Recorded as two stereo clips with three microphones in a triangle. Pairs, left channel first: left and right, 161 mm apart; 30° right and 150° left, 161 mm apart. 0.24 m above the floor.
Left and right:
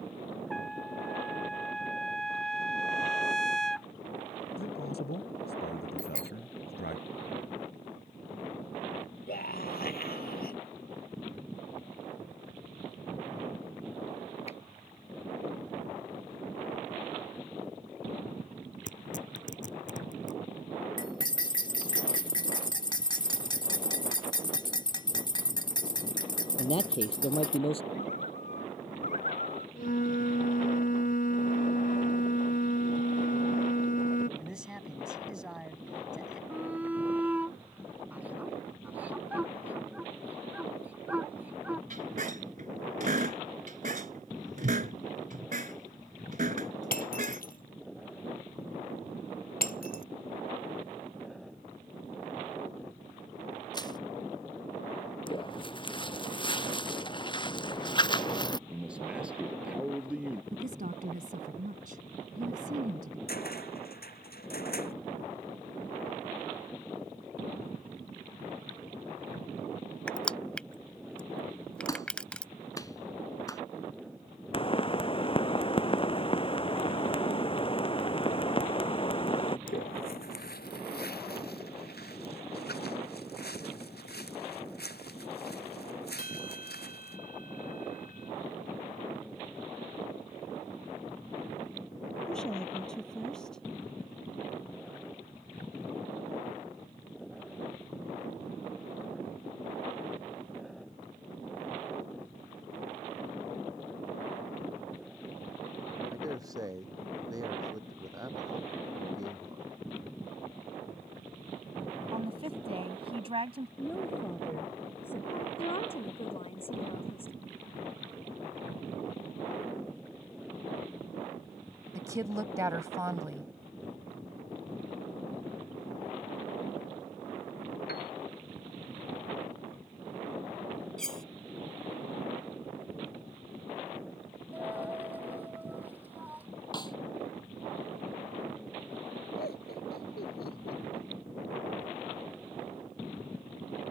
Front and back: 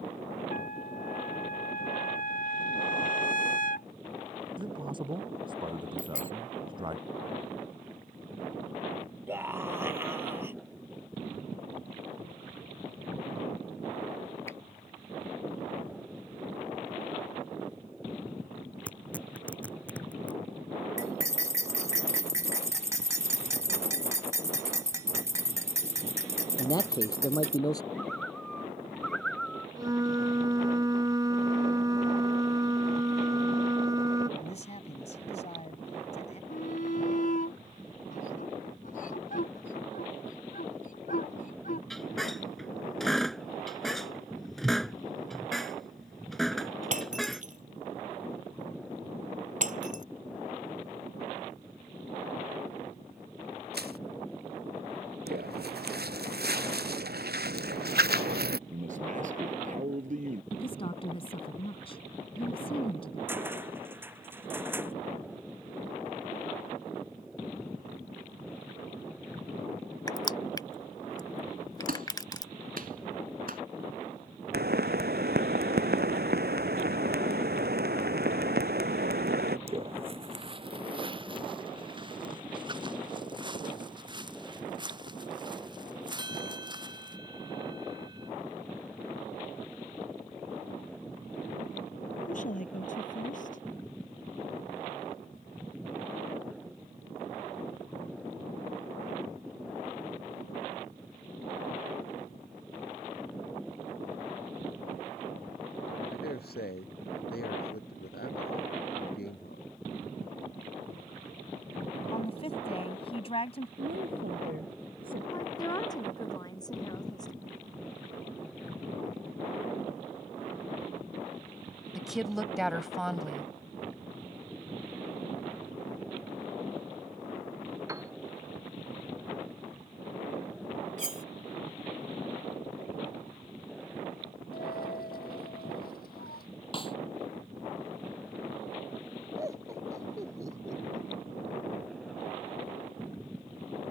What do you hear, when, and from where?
0.5 s a trumpet: 5° left
4.6 s a man speaking: 90° left
6.0 s a bicycle bell: 5° left
9.3 s a scream: 75° left
14.5 s a finger snap: 45° left
18.9 s tearing paper: 50° left
21.0 s cutlery clinking: 100° left
26.6 s a man speaking: 35° left
27.9 s a bird: 55° left
29.8 s a flute: 85° left
34.4 s a man speaking: 5° right
36.5 s a shout: 10° right
41.9 s a squeak: 120° right
46.9 s breaking glass: 110° left
53.7 s crushing: 155° left
55.3 s footsteps: 150° left
58.7 s a man speaking: 175° right
60.5 s a woman speaking: 80° right
63.3 s a cupboard door: 75° left
70.1 s crushing: 10° left
71.9 s a clap: 155° left
74.5 s a pop: 145° left
79.7 s footsteps: 105° left; by 87.2 s 90° left
86.2 s a bell: 90° left
92.3 s a woman speaking: 5° left
106.1 s a man speaking: 25° right
112.1 s a woman speaking: 60° right
113.8 s a woman speaking: 165° left
115.3 s a woman speaking: 35° left
122.0 s a woman speaking: 125° right
127.9 s a piano: 80° left
131.0 s cutlery clinking: 175° left
134.5 s a dropped coin: 10° right
136.7 s a snare drum: 25° left
139.4 s laughter: 80° left